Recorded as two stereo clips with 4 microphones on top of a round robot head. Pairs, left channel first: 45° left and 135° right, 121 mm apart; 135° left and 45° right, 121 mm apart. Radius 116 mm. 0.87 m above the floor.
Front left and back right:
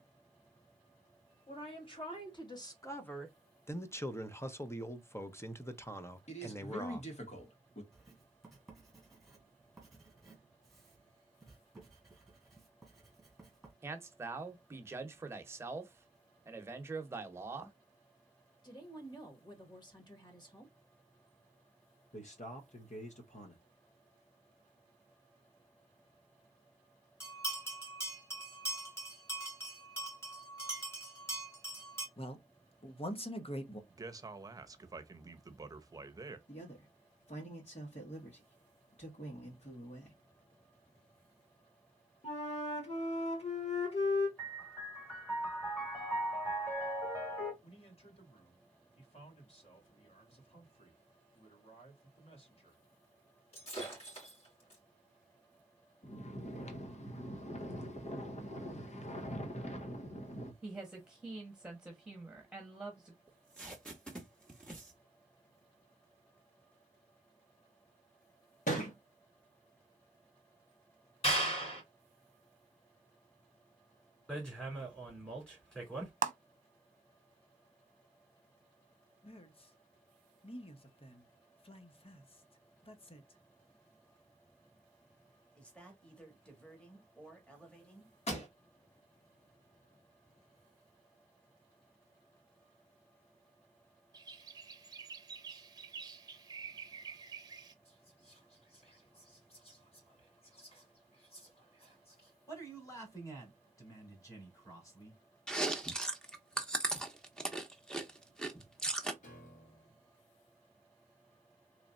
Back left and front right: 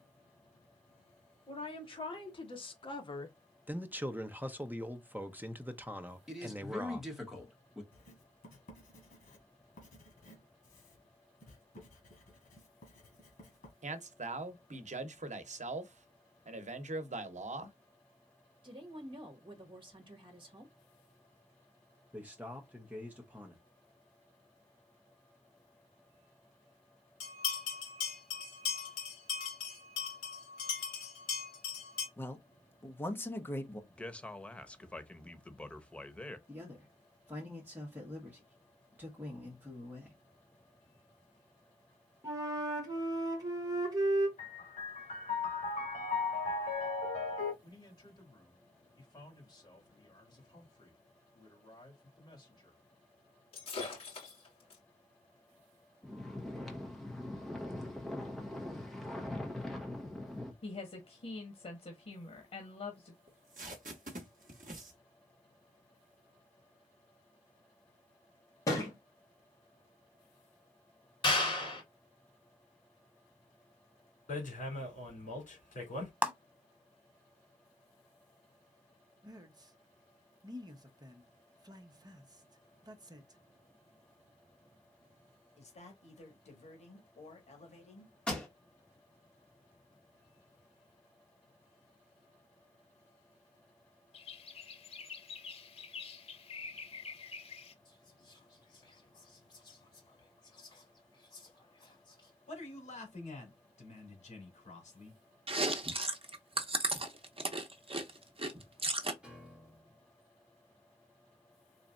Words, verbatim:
what I am trying to discover. Then the children hustled the old folks into the tonneau, and they were off. It is very difficult with... Canst thou be judge for thyself, an avenger of thy law? Did anyone know where the horse hunter had his home? They stopped and gazed upon it. Well, once in a great war... Guess I'll ask if I can leave the butterfly there. The other, finding itself at liberty, took wing and flew away. When he entered the room, he found himself in the arms of Humphrey, who had arrived with the messenger. He has a keen sense of humor and loves... Sledgehammer on mulch. Take one. Birds. Millions of them. Flying fast. That's it. Is that either diverting or elevating? What are you laughing at? Demanded Jenny crossly.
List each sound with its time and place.
1.5 s a woman speaking: 90° left, 3 m; by 3.4 s 155° left, 0.8 m
3.7 s a man speaking: 10° left, 0.7 m
6.3 s a man speaking: 40° left, 1.7 m
7.9 s writing: 135° left, 1.6 m
13.8 s a man speaking: 65° right, 0.8 m
18.6 s a woman speaking: 5° right, 1.3 m
22.1 s a man speaking: 30° left, 0.8 m
27.2 s a bell: 115° left, 1.5 m
32.2 s a man speaking: 65° left, 1.0 m
33.9 s a man speaking: 155° right, 0.8 m
36.5 s a man speaking: 25° left, 1.5 m
42.2 s a flute: 15° left, 1.6 m
44.4 s a piano: 120° left, 2.5 m
47.6 s a man speaking: 80° left, 2.5 m
53.5 s breaking glass: 85° left, 3 m
56.0 s snoring: 45° left, 1.0 m
60.6 s a woman speaking: 145° left, 1.2 m
63.3 s tape being pulled: 35° right, 0.6 m
68.7 s a thud: 65° left, 1.6 m
71.2 s a clap: 85° left, 3.5 m
74.3 s hammering: 130° left, 2.5 m
76.2 s a clap: 125° right, 0.7 m
79.2 s a man speaking: 10° left, 0.9 m
85.6 s a woman speaking: 125° left, 1.6 m
88.3 s a pop: 55° left, 1.8 m
94.1 s a bird: 170° left, 0.7 m
97.8 s whispering: 80° left, 3.5 m
102.5 s a man speaking: 110° left, 3 m
105.5 s chewing: 35° right, 0.9 m
109.2 s a piano: 35° left, 1.3 m